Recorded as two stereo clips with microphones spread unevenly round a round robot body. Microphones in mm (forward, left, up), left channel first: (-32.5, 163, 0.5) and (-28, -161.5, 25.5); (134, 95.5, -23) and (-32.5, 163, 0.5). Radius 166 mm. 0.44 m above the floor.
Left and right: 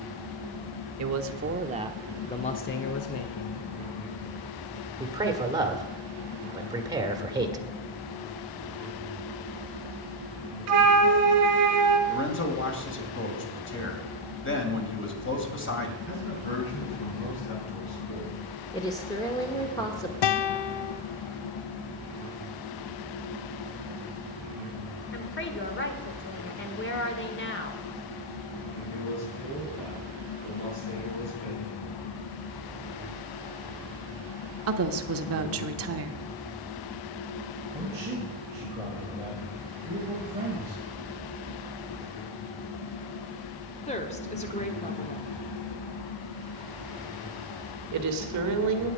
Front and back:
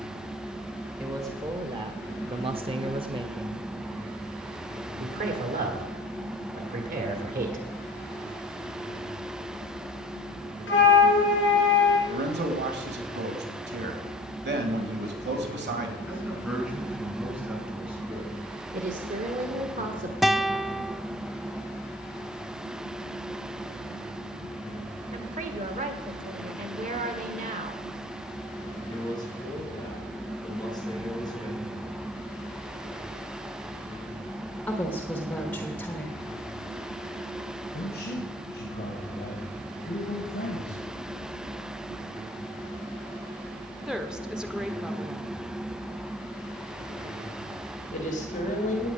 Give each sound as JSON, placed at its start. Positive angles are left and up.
{"t": 1.0, "sound": "a man speaking", "azimuth_deg": -120, "distance_m": 1.1}
{"t": 5.0, "sound": "a man speaking", "azimuth_deg": -170, "distance_m": 1.5}
{"t": 10.7, "sound": "a flute", "azimuth_deg": -45, "distance_m": 2.5}
{"t": 12.1, "sound": "a man speaking", "azimuth_deg": 140, "distance_m": 2.5}
{"t": 16.1, "sound": "a man speaking", "azimuth_deg": 75, "distance_m": 6.0}
{"t": 18.7, "sound": "a woman speaking", "azimuth_deg": 155, "distance_m": 1.1}
{"t": 20.2, "sound": "a guitar", "azimuth_deg": 70, "distance_m": 0.5}
{"t": 25.1, "sound": "a woman speaking", "azimuth_deg": 125, "distance_m": 1.8}
{"t": 28.9, "sound": "a man speaking", "azimuth_deg": 45, "distance_m": 5.5}
{"t": 34.7, "sound": "a woman speaking", "azimuth_deg": -90, "distance_m": 1.0}
{"t": 37.7, "sound": "a man speaking", "azimuth_deg": -15, "distance_m": 2.5}
{"t": 43.9, "sound": "a woman speaking", "azimuth_deg": 60, "distance_m": 1.2}
{"t": 47.9, "sound": "a woman speaking", "azimuth_deg": -60, "distance_m": 1.5}